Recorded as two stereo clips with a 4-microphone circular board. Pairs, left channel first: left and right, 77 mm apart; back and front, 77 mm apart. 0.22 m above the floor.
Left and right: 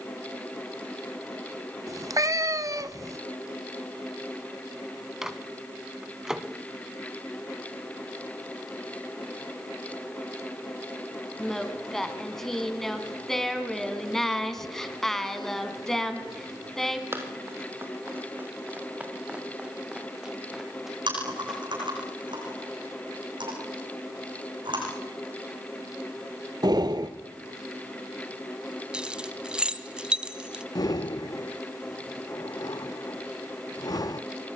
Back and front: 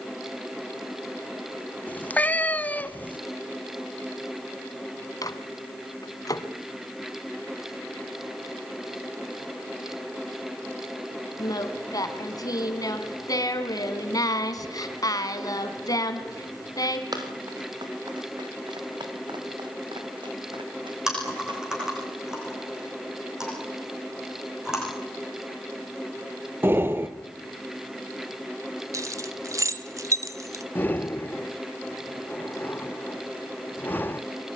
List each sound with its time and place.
1.9 s a cat meowing: 115° right, 1.0 m
5.2 s a microwave: 175° right, 1.5 m
11.4 s singing: 175° left, 2.5 m
17.1 s running footsteps: 35° right, 5 m; by 21.9 s 5° left, 5 m
21.1 s chewing: 80° right, 9.5 m
26.6 s breathing: 60° right, 1.4 m
28.9 s keys jangling: 20° right, 1.2 m
30.8 s breathing: 120° left, 0.9 m